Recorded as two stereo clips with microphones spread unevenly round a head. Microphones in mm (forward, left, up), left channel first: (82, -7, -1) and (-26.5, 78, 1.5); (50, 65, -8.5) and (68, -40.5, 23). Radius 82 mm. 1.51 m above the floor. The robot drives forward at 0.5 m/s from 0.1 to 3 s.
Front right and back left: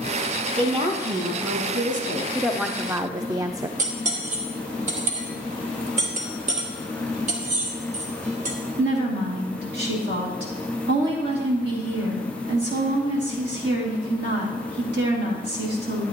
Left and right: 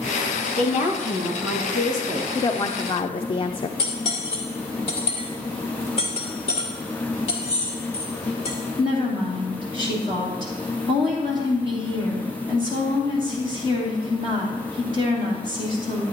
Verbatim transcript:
They now can find who is who. You don't want to lie was the answer. Never mind, she thought. Only let him be here, and so long as he's here he cannot, he dare not cease to live.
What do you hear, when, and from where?
0.6 s a woman speaking: 95° left, 1.8 m; by 2.2 s 120° left, 2 m
2.4 s a woman speaking: 45° left, 0.6 m; by 3.7 s 75° left, 0.5 m
3.8 s cutlery clinking: 155° left, 1.2 m
8.8 s a woman speaking: 160° left, 2.5 m